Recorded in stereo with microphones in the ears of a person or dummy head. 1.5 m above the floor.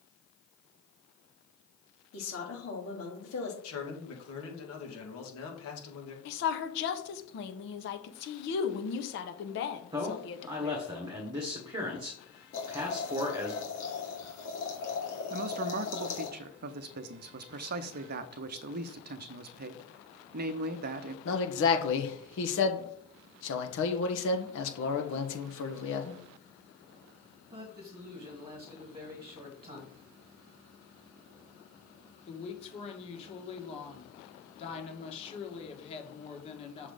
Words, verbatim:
He sought a home among the Philistines. Sherman, McClernand, and other generals now passed among their... I saw her just as plainly as I could see you when you sat up in bed, so Sylvia declared. I left them, and this appearance passed for as... The most remarkable feature of this business was precisely that to which the least attention was paid. Namely, that it... Not exactly. He said... Shall I tell you what he said? Asked Laura, glancing furtively at him. But this illusion lasted a very short time. The weeks were unusually long. Dinah must surely have had more than enough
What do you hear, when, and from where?
2.1 s a woman speaking: 80° left, 3.5 m
3.6 s a man speaking: 80° left, 2 m
6.2 s a woman speaking: 65° left (ahead or behind), 1.2 m
9.9 s a man speaking: 20° right (ahead or behind), 1.1 m
12.5 s boiling: 70° left (ahead or behind), 2 m
15.3 s a man speaking: 50° right (ahead or behind), 0.6 m
21.2 s a man speaking: 75° left (ahead or behind), 1.4 m
27.5 s a man speaking: 25° right (ahead or behind), 1.6 m
32.3 s a woman speaking: 35° left (ahead or behind), 1.5 m